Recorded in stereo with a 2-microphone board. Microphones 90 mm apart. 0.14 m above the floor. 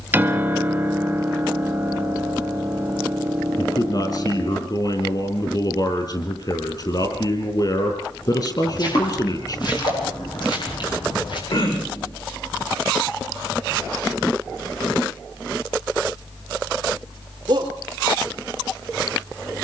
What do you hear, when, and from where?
0.1 s a piano: 20° right (ahead or behind), 1.7 m
3.6 s a man speaking: 45° left (ahead or behind), 5 m
8.7 s footsteps: 50° left (ahead or behind), 9.5 m; by 11.4 s 60° left (ahead or behind), 8 m
11.5 s throat clearing: 70° left (ahead or behind), 10 m
17.5 s a shout: 50° right (ahead or behind), 3 m